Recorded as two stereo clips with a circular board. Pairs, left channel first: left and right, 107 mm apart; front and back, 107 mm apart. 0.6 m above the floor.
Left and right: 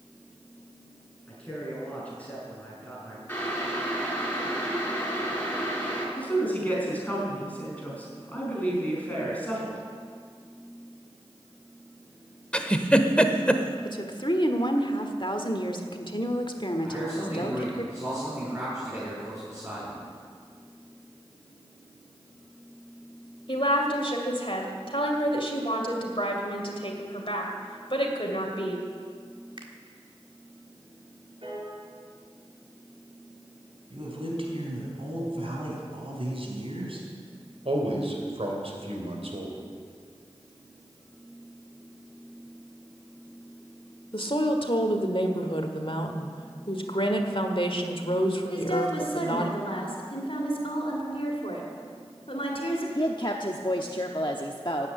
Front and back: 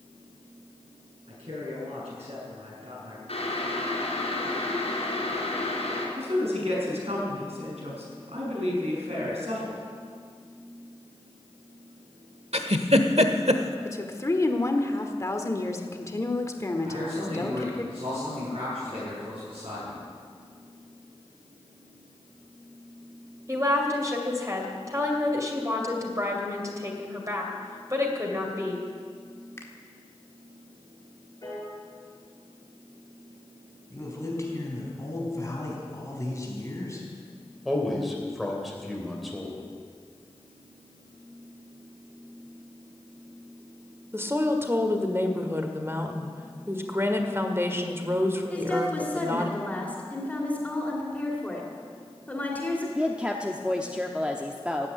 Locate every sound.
1.3 s a man speaking: 165° left, 7 m
3.3 s boiling: 15° left, 4 m
6.2 s a woman speaking: 165° left, 5.5 m
12.5 s a giggle: 170° left, 1.0 m
13.8 s a woman speaking: 60° left, 1.5 m
16.8 s a man speaking: 155° right, 8 m
23.5 s a woman speaking: 120° left, 2.5 m
29.6 s a finger snap: 60° right, 1.5 m
31.4 s a piano: 55° right, 7 m
33.9 s a man speaking: 60° right, 4 m
37.6 s a man speaking: 90° right, 3 m
44.1 s a woman speaking: 115° left, 1.7 m
48.5 s a woman speaking: 75° left, 2.5 m
53.0 s a woman speaking: 105° left, 0.8 m